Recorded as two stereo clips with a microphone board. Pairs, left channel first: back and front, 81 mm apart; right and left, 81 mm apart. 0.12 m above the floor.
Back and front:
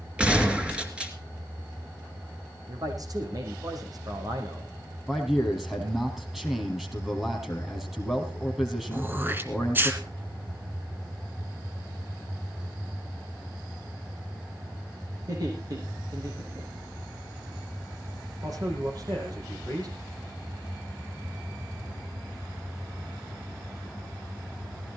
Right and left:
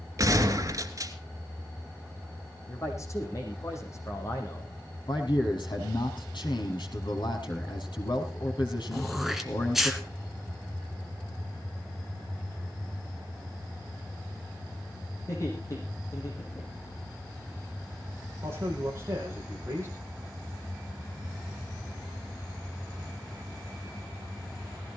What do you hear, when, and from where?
0.2 s a gunshot: 70° left, 2 m
2.7 s a man speaking: 40° right, 5 m
5.1 s a man speaking: 85° right, 4.5 m
8.9 s throat clearing: 10° left, 1.9 m
15.2 s laughter: 40° right, 7 m
18.4 s a man speaking: 35° left, 6 m